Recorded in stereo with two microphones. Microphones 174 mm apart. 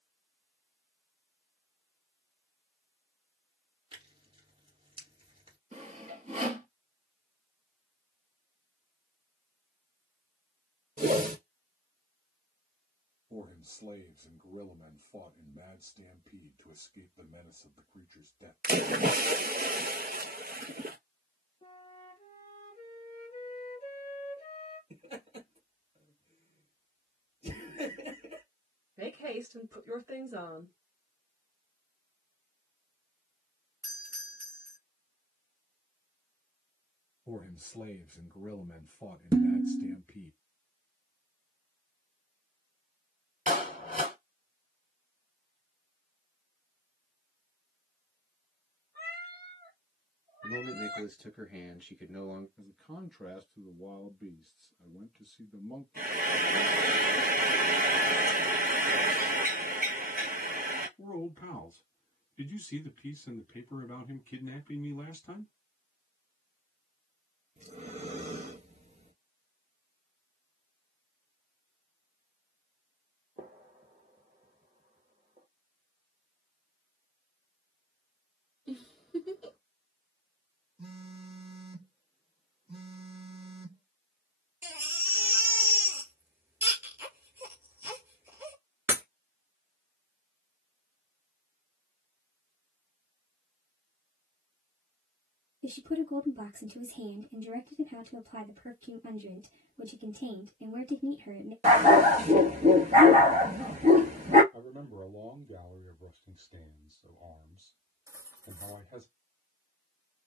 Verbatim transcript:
For him, slaves and gorilla men fought in mad stampede to escape the menace of the creature's death. Make haste and put your things on. For him, slaves and gorilla men fought in mad stampede. The moment Nicholas took her hand, she could no longer... As a contrast to the wild beasts, I went to see the monkey. We're old pals. Did you see the piece in the paper about him kidnapping me last time? She put a golden box into his hand and directed him how to apply the perfume unguent which it contained, and where to meet her. I remember a long gallery of rusting stands of arms, and how I hesitated.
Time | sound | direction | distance
3.9 | tearing paper | 30° right (ahead or behind) | 1.9 m
5.7 | sawing | 40° right (ahead or behind) | 2 m
11.0 | a whoosh | 50° right (ahead or behind) | 1.8 m
13.3 | a man speaking | 35° right (ahead or behind) | 1.7 m
18.6 | a splash | 60° right (ahead or behind) | 0.6 m
21.6 | a flute | 35° left (ahead or behind) | 0.9 m
24.9 | laughter | 40° right (ahead or behind) | 1.9 m
29.0 | a woman speaking | 20° right (ahead or behind) | 1.5 m
33.8 | a doorbell | 20° right (ahead or behind) | 2 m
37.3 | a man speaking | 10° left (ahead or behind) | 1.3 m
39.3 | dishes clattering | 20° right (ahead or behind) | 0.8 m
43.5 | a clap | 50° right (ahead or behind) | 1.9 m
49.0 | a cat meowing | 65° right (ahead or behind) | 1.3 m
50.4 | a man speaking | 5° right (ahead or behind) | 1.4 m
52.6 | a man speaking | centre (ahead or behind) | 1.5 m
56.0 | frying | 55° right (ahead or behind) | 0.8 m
61.0 | a man speaking | 15° left (ahead or behind) | 1.4 m
67.6 | breathing | 40° right (ahead or behind) | 0.7 m
73.4 | a gunshot | 45° right (ahead or behind) | 1.0 m
78.7 | a giggle | 5° right (ahead or behind) | 1.0 m
80.8 | a phone buzzing | 30° right (ahead or behind) | 0.8 m
84.6 | a baby crying | 15° right (ahead or behind) | 0.9 m
88.9 | breaking glass | 15° right (ahead or behind) | 0.9 m
95.6 | a woman speaking | 35° right (ahead or behind) | 1.8 m
101.6 | a dog barking | 45° right (ahead or behind) | 0.6 m
104.5 | a man speaking | 35° right (ahead or behind) | 2 m
108.1 | cutlery clinking | 15° right (ahead or behind) | 0.7 m